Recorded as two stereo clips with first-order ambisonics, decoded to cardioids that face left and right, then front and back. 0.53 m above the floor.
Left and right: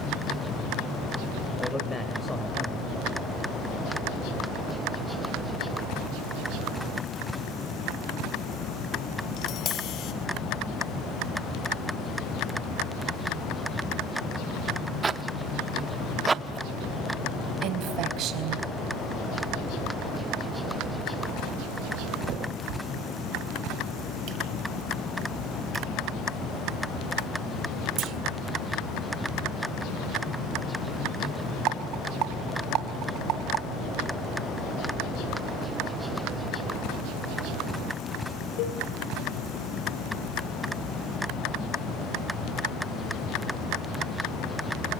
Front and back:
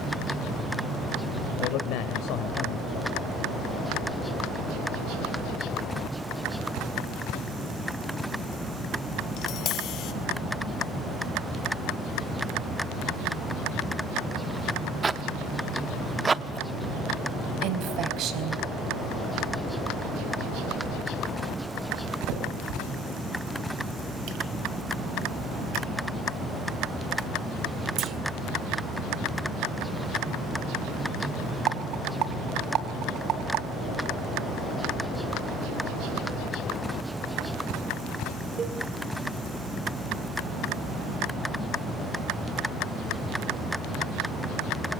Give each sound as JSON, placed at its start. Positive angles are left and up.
{"t": 1.6, "sound": "a man speaking", "azimuth_deg": 15, "distance_m": 2.5}
{"t": 9.4, "sound": "tapping", "azimuth_deg": 45, "distance_m": 0.8}
{"t": 15.0, "sound": "a zipper", "azimuth_deg": -140, "distance_m": 0.7}
{"t": 17.6, "sound": "a woman speaking", "azimuth_deg": -135, "distance_m": 4.0}
{"t": 22.3, "sound": "a finger snap", "azimuth_deg": -140, "distance_m": 8.0}
{"t": 28.0, "sound": "a clunk", "azimuth_deg": -125, "distance_m": 1.8}
{"t": 31.7, "sound": "a rattle", "azimuth_deg": -135, "distance_m": 2.0}
{"t": 38.6, "sound": "a cowbell", "azimuth_deg": 110, "distance_m": 3.0}